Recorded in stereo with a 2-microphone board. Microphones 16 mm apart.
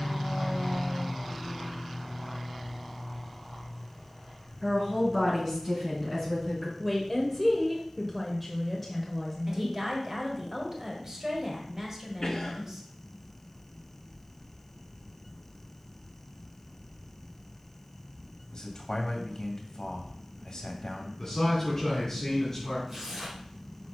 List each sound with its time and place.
4.6 s a woman speaking: 40° right (ahead or behind), 4 m; by 6.7 s 5° right (ahead or behind), 3.5 m
6.8 s a woman speaking: 5° left (ahead or behind), 0.9 m
9.5 s a woman speaking: 25° right (ahead or behind), 1.7 m
12.2 s a cough: 30° left (ahead or behind), 1.8 m
18.5 s a man speaking: 50° left (ahead or behind), 1.6 m
21.2 s a man speaking: 25° left (ahead or behind), 2.5 m
22.9 s tearing paper: 25° right (ahead or behind), 3 m